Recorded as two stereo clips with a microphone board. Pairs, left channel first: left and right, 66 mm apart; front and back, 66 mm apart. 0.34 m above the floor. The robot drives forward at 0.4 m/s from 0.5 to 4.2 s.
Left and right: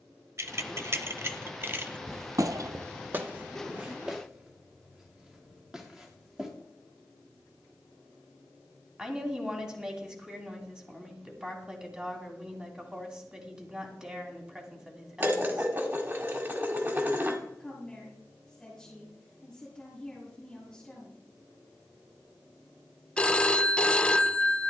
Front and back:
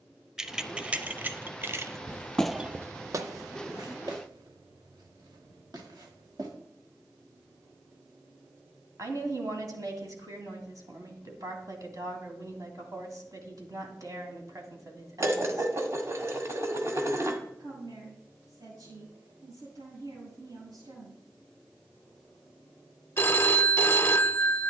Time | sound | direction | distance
0.4 | keys jangling | 100° right | 0.8 m
2.1 | footsteps | 45° right | 0.7 m
9.0 | a woman speaking | 165° right | 3 m
15.2 | dishes clattering | 140° right | 1.6 m
17.6 | a woman speaking | 170° left | 8 m
23.2 | a phone ringing | 30° left | 0.5 m